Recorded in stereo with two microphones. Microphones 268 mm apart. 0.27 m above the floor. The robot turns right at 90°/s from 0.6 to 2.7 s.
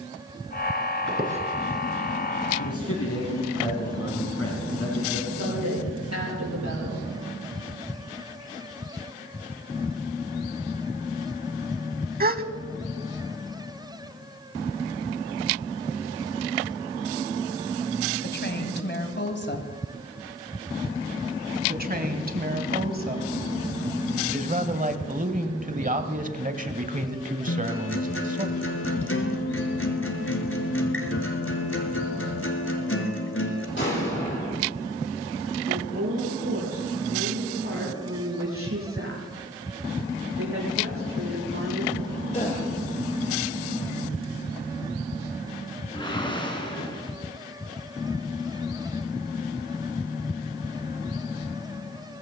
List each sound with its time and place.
1.1 s a squeak: 45° right (ahead or behind), 2.5 m; by 1.4 s 20° right (ahead or behind), 2.5 m
2.6 s a man speaking: 60° left (ahead or behind), 2 m
5.3 s a woman speaking: 75° right (ahead or behind), 6 m
12.2 s a gasp: 35° right (ahead or behind), 0.6 m
18.2 s a woman speaking: 40° left (ahead or behind), 1.5 m
21.7 s a woman speaking: 35° right (ahead or behind), 1.8 m
24.3 s a man speaking: 30° right (ahead or behind), 1.2 m
27.5 s a guitar: 55° left (ahead or behind), 1.8 m
33.8 s an explosion: 45° left (ahead or behind), 8.5 m
35.7 s a woman speaking: 55° right (ahead or behind), 5.5 m
42.3 s a gasp: 25° left (ahead or behind), 4 m
45.9 s a whoosh: 15° left (ahead or behind), 2.5 m